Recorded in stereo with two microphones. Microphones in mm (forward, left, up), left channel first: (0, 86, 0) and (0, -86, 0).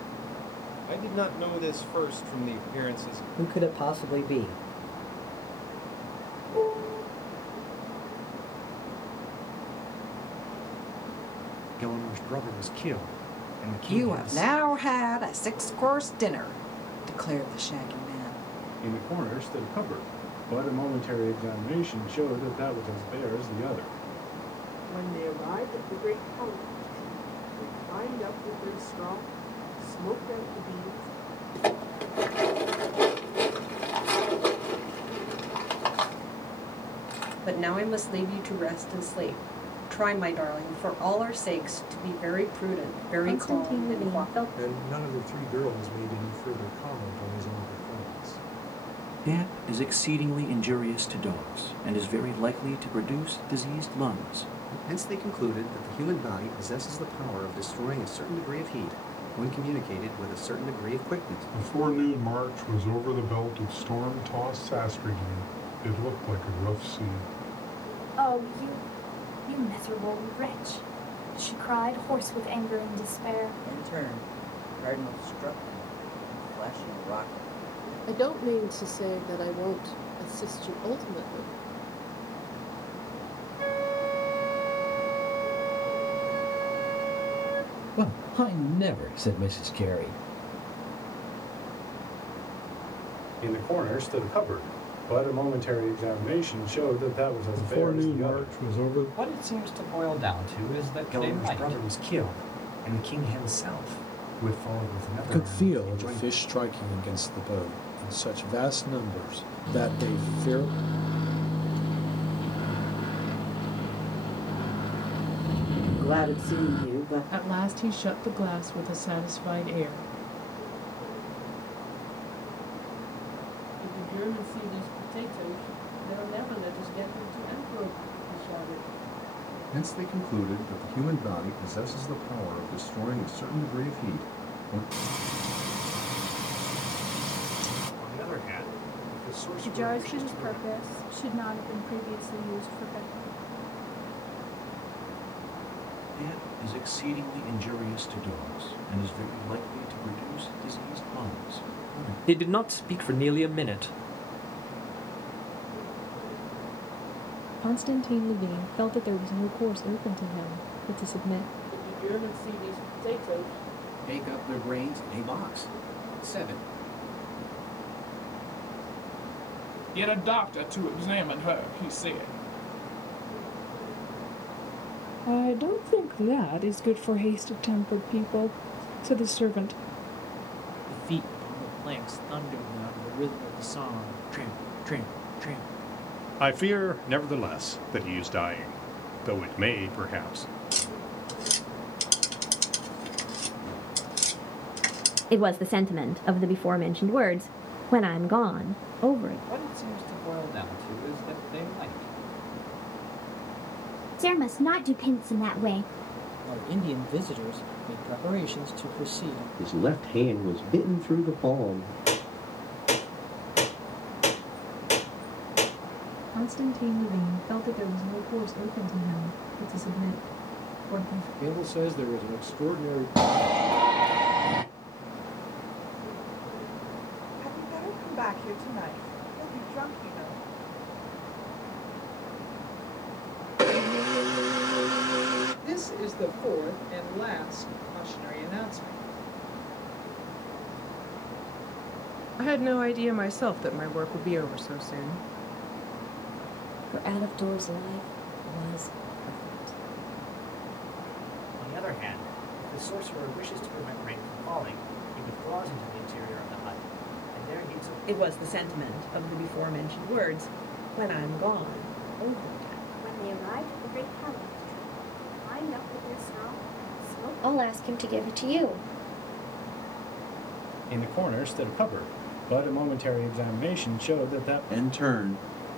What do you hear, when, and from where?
0.9 s a man speaking: 50° left (ahead or behind), 0.7 m
3.4 s a man speaking: 30° left (ahead or behind), 1.0 m
6.5 s a piano: 10° left (ahead or behind), 2.5 m
11.8 s a man speaking: 5° left (ahead or behind), 0.7 m
13.9 s a woman speaking: centre (ahead or behind), 1.3 m
18.8 s a man speaking: 5° left (ahead or behind), 1.1 m
24.9 s a woman speaking: 10° left (ahead or behind), 2 m
31.6 s dishes clattering: 10° left (ahead or behind), 1.5 m
37.5 s a woman speaking: 5° right (ahead or behind), 1.7 m
43.2 s a woman speaking: 15° left (ahead or behind), 1.9 m
44.6 s a man speaking: 20° left (ahead or behind), 1.0 m
49.2 s a man speaking: 10° right (ahead or behind), 1.0 m
54.9 s a man speaking: centre (ahead or behind), 1.0 m
61.5 s a man speaking: 5° right (ahead or behind), 1.8 m
68.2 s a woman speaking: 10° left (ahead or behind), 3 m
73.7 s a man speaking: 20° left (ahead or behind), 2.5 m
78.1 s a woman speaking: 25° left (ahead or behind), 0.7 m
83.6 s a flute: 30° right (ahead or behind), 0.7 m
88.0 s a man speaking: 60° left (ahead or behind), 0.8 m
93.4 s a man speaking: 20° left (ahead or behind), 3 m
97.6 s a man speaking: 60° left (ahead or behind), 0.7 m
99.2 s a man speaking: 10° right (ahead or behind), 1.6 m
101.1 s a man speaking: 5° right (ahead or behind), 1.8 m
105.2 s a man speaking: 25° left (ahead or behind), 0.5 m
109.7 s a microwave: 30° left (ahead or behind), 0.6 m
115.9 s a woman speaking: 30° left (ahead or behind), 3 m
117.3 s a woman speaking: 25° right (ahead or behind), 0.8 m
123.8 s a woman speaking: 25° right (ahead or behind), 1.3 m
129.7 s a man speaking: 10° left (ahead or behind), 1.0 m
134.9 s frying: 5° left (ahead or behind), 2.5 m
138.0 s a man speaking: 5° left (ahead or behind), 2.5 m
139.6 s a woman speaking: 10° left (ahead or behind), 0.7 m
146.2 s a man speaking: 10° left (ahead or behind), 3 m
152.3 s a man speaking: 10° left (ahead or behind), 0.7 m
157.6 s a woman speaking: 30° left (ahead or behind), 0.6 m
161.7 s a woman speaking: 30° left (ahead or behind), 1.6 m
164.1 s a man speaking: 10° right (ahead or behind), 1.1 m
169.9 s a woman speaking: 40° left (ahead or behind), 1.3 m
175.3 s a woman speaking: 45° left (ahead or behind), 0.6 m
180.9 s a man speaking: centre (ahead or behind), 0.9 m
186.4 s a man speaking: centre (ahead or behind), 0.6 m
190.7 s tapping: 45° left (ahead or behind), 1.5 m
195.3 s a woman speaking: 10° right (ahead or behind), 0.5 m
199.5 s a man speaking: 10° right (ahead or behind), 1.6 m
204.2 s a woman speaking: 20° left (ahead or behind), 0.6 m
206.5 s a man speaking: 35° right (ahead or behind), 0.6 m
209.6 s a man speaking: centre (ahead or behind), 1.1 m
212.1 s a gunshot: 40° left (ahead or behind), 0.6 m
216.3 s a woman speaking: 20° right (ahead or behind), 1.8 m
221.4 s a man speaking: 45° right (ahead or behind), 1.5 m
223.2 s a shout: 25° right (ahead or behind), 0.6 m
227.4 s a woman speaking: 15° left (ahead or behind), 2.5 m
233.6 s a blender: 20° right (ahead or behind), 0.9 m
235.6 s a woman speaking: 5° left (ahead or behind), 3 m
242.4 s a woman speaking: 5° right (ahead or behind), 0.6 m
246.9 s a woman speaking: 30° left (ahead or behind), 1.0 m
251.6 s a man speaking: 5° left (ahead or behind), 2.5 m
258.1 s a woman speaking: 65° right (ahead or behind), 1.0 m
263.0 s a woman speaking: 10° left (ahead or behind), 2 m
267.4 s a woman speaking: 50° right (ahead or behind), 1.5 m
270.9 s a man speaking: 50° left (ahead or behind), 1.0 m
274.7 s a man speaking: 5° right (ahead or behind), 1.3 m